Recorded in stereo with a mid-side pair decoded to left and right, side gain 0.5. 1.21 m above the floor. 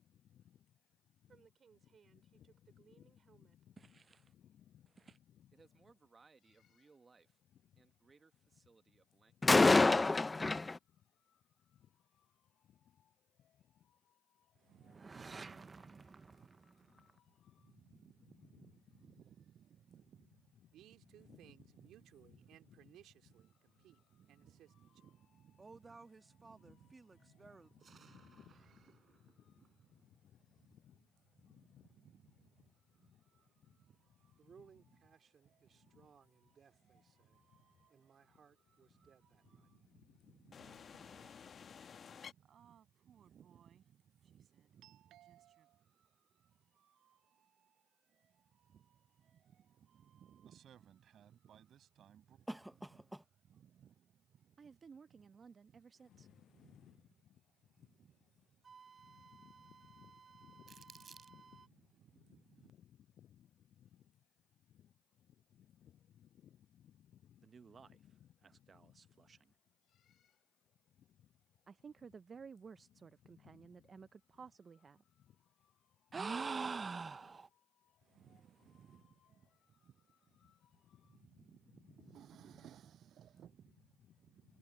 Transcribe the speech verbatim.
From the king's hand, he took the gleaming helmet. It has more variety of real life and greater facility of language. These two things mutually and perniciously compete and assist each other. O thou his father, Felix verily. The ruling passion is strong in death, they say, and my heart was dead that night. Oh, poor boy, she said, with a gesture. A servant had by this time brought... I have been working in London ever since. The new life? Asked Alice, flushing. I think her the very worst sort of companion that Emma could possibly have.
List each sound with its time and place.
1.3 s a woman speaking: 40° right
3.8 s footsteps: 35° right
5.5 s a man speaking: 30° right
9.4 s a door slam: 15° left
14.8 s a whoosh: 30° right
20.7 s a man speaking: 70° right
25.6 s a woman speaking: 25° right
27.8 s an explosion: 45° right
34.4 s a man speaking: 45° right
40.5 s a bird: 40° left
42.4 s a woman speaking: 55° right
44.8 s a doorbell: 70° right
50.5 s a man speaking: 55° right
52.5 s a cough: 10° right
54.6 s a woman speaking: 40° right
58.6 s a flute: 40° right
60.7 s crumpling: 40° right
67.4 s a man speaking: 40° right
71.7 s a woman speaking: 35° right
76.1 s a gasp: 30° right
82.0 s a drawer: 60° right